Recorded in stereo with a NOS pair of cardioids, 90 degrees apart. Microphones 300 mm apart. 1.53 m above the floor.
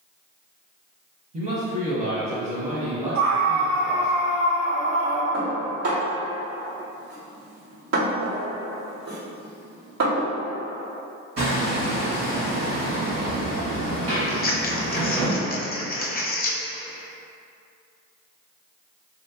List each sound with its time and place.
1.3 s a man speaking: 30° right, 1.4 m
3.1 s a scream: 65° right, 1.0 m
5.3 s dishes clattering: 70° right, 1.9 m
11.4 s hammering: 50° right, 1.8 m
14.3 s scissors: 30° left, 0.7 m